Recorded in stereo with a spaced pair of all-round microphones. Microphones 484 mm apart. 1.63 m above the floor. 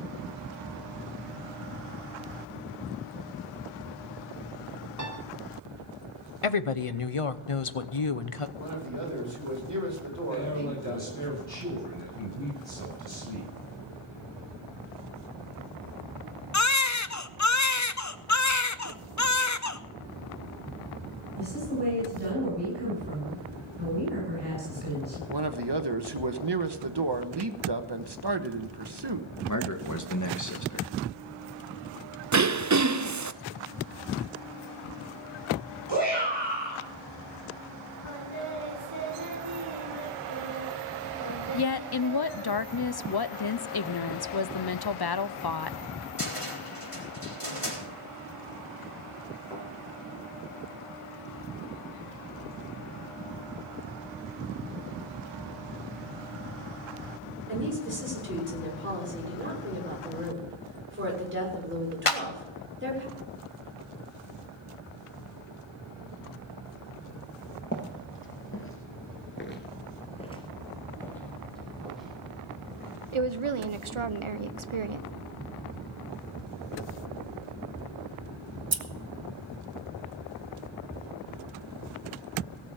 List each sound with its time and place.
5.0 s a piano: 35° right (ahead or behind), 3.5 m
6.4 s a woman speaking: 80° left, 0.9 m
8.6 s a man speaking: 35° right (ahead or behind), 7 m
10.3 s a man speaking: 50° right (ahead or behind), 8.5 m
16.5 s a baby crying: 35° left (ahead or behind), 0.6 m
21.4 s a woman speaking: 50° right (ahead or behind), 8 m
25.3 s a man speaking: 50° right (ahead or behind), 1.3 m
29.5 s a man speaking: 35° left (ahead or behind), 1.8 m
32.3 s throat clearing: 35° right (ahead or behind), 0.6 m
35.9 s a shout: 55° right (ahead or behind), 7 m
38.0 s singing: 45° right (ahead or behind), 6.5 m
41.5 s a woman speaking: 50° left (ahead or behind), 0.5 m
46.2 s a cupboard door: 85° left, 4.5 m
49.5 s a thud: 10° right (ahead or behind), 6 m
57.5 s a woman speaking: 20° right (ahead or behind), 6.5 m
62.1 s a clap: 80° left, 1.6 m
67.7 s footsteps: 20° left (ahead or behind), 3 m; by 73.5 s 5° right (ahead or behind), 6.5 m
73.1 s a woman speaking: 70° right (ahead or behind), 0.8 m
78.7 s scissors: 60° right (ahead or behind), 1.3 m